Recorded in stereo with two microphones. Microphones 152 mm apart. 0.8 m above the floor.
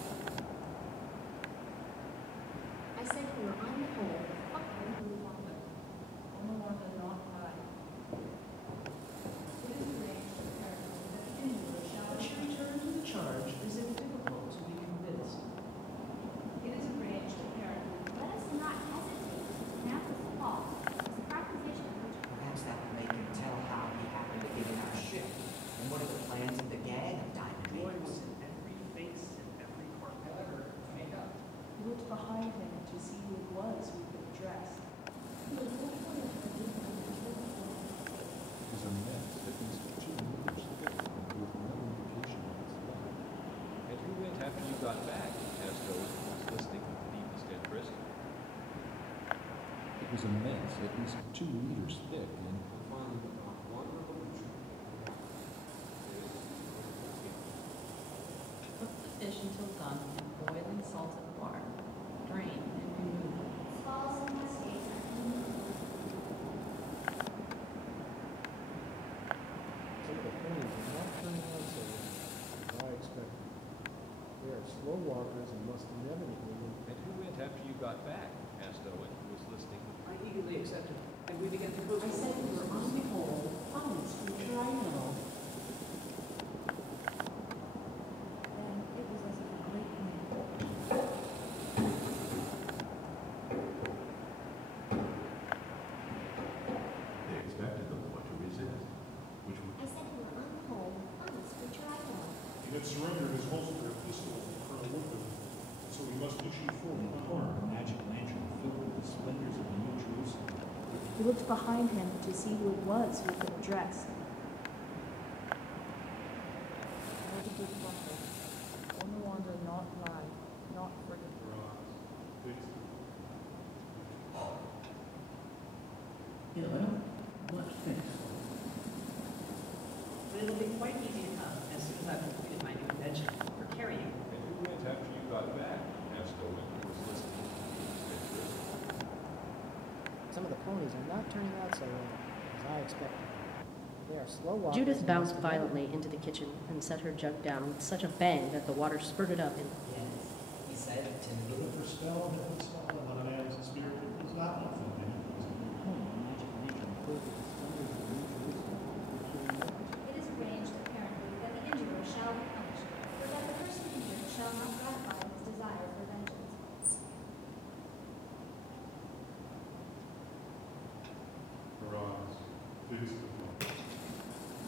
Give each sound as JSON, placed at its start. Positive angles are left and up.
{"t": 3.0, "sound": "a woman speaking", "side_deg": 0, "distance_m": 1.9}
{"t": 4.7, "sound": "a woman speaking", "side_deg": -5, "distance_m": 4.0}
{"t": 8.1, "sound": "footsteps", "side_deg": -25, "distance_m": 0.9}
{"t": 9.6, "sound": "a woman speaking", "side_deg": 50, "distance_m": 3.5}
{"t": 12.1, "sound": "a woman speaking", "side_deg": 10, "distance_m": 3.0}
{"t": 16.6, "sound": "a woman speaking", "side_deg": -10, "distance_m": 4.5}
{"t": 18.1, "sound": "a woman speaking", "side_deg": -20, "distance_m": 1.6}
{"t": 22.3, "sound": "a man speaking", "side_deg": 25, "distance_m": 2.0}
{"t": 27.7, "sound": "a man speaking", "side_deg": -10, "distance_m": 1.5}
{"t": 30.2, "sound": "a man speaking", "side_deg": 10, "distance_m": 5.0}
{"t": 31.8, "sound": "a woman speaking", "side_deg": -5, "distance_m": 1.8}
{"t": 35.5, "sound": "a woman speaking", "side_deg": -35, "distance_m": 1.6}
{"t": 38.6, "sound": "a man speaking", "side_deg": 25, "distance_m": 0.8}
{"t": 43.9, "sound": "a man speaking", "side_deg": 5, "distance_m": 0.8}
{"t": 50.0, "sound": "a man speaking", "side_deg": -40, "distance_m": 0.8}
{"t": 52.7, "sound": "a man speaking", "side_deg": -60, "distance_m": 3.5}
{"t": 58.8, "sound": "a woman speaking", "side_deg": 5, "distance_m": 2.5}
{"t": 63.6, "sound": "a woman speaking", "side_deg": 45, "distance_m": 5.0}
{"t": 70.0, "sound": "a man speaking", "side_deg": -30, "distance_m": 0.6}
{"t": 76.8, "sound": "a man speaking", "side_deg": -10, "distance_m": 0.7}
{"t": 80.0, "sound": "a man speaking", "side_deg": -30, "distance_m": 2.0}
{"t": 82.0, "sound": "a woman speaking", "side_deg": 0, "distance_m": 1.9}
{"t": 88.5, "sound": "a woman speaking", "side_deg": 25, "distance_m": 0.9}
{"t": 90.3, "sound": "knocking", "side_deg": -70, "distance_m": 3.0}
{"t": 97.3, "sound": "a man speaking", "side_deg": 0, "distance_m": 2.0}
{"t": 99.8, "sound": "a woman speaking", "side_deg": 45, "distance_m": 1.1}
{"t": 102.6, "sound": "a man speaking", "side_deg": -40, "distance_m": 3.5}
{"t": 106.9, "sound": "a man speaking", "side_deg": 20, "distance_m": 1.5}
{"t": 111.2, "sound": "a woman speaking", "side_deg": 15, "distance_m": 0.5}
{"t": 117.3, "sound": "a woman speaking", "side_deg": 25, "distance_m": 0.6}
{"t": 121.4, "sound": "a man speaking", "side_deg": -20, "distance_m": 3.0}
{"t": 124.3, "sound": "breathing", "side_deg": -45, "distance_m": 3.0}
{"t": 126.5, "sound": "a man speaking", "side_deg": 60, "distance_m": 1.6}
{"t": 130.3, "sound": "a man speaking", "side_deg": -10, "distance_m": 3.0}
{"t": 134.3, "sound": "a man speaking", "side_deg": 20, "distance_m": 1.8}
{"t": 140.3, "sound": "a man speaking", "side_deg": -30, "distance_m": 0.5}
{"t": 144.7, "sound": "a woman speaking", "side_deg": -5, "distance_m": 0.5}
{"t": 149.8, "sound": "a man speaking", "side_deg": -55, "distance_m": 3.0}
{"t": 151.5, "sound": "a man speaking", "side_deg": 65, "distance_m": 3.5}
{"t": 155.5, "sound": "a man speaking", "side_deg": 20, "distance_m": 0.6}
{"t": 160.1, "sound": "a woman speaking", "side_deg": 50, "distance_m": 2.5}
{"t": 166.8, "sound": "a bird", "side_deg": -15, "distance_m": 0.9}
{"t": 171.8, "sound": "a man speaking", "side_deg": -25, "distance_m": 4.0}
{"t": 173.6, "sound": "a splash", "side_deg": -15, "distance_m": 3.0}